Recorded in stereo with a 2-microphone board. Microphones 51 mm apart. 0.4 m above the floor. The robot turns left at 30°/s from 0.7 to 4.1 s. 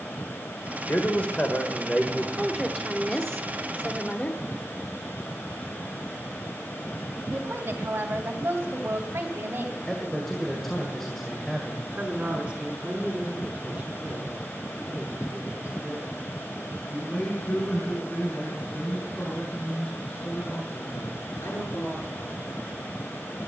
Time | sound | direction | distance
0.9 | a man speaking | 60° left | 1.6 m
2.4 | a woman speaking | centre (ahead or behind) | 1.2 m
7.3 | a woman speaking | 55° right (ahead or behind) | 2.5 m
9.9 | a man speaking | 5° left (ahead or behind) | 2.0 m
11.9 | a woman speaking | 25° right (ahead or behind) | 4.5 m
16.9 | a man speaking | 30° left (ahead or behind) | 4.5 m
21.4 | a man speaking | 70° left (ahead or behind) | 6 m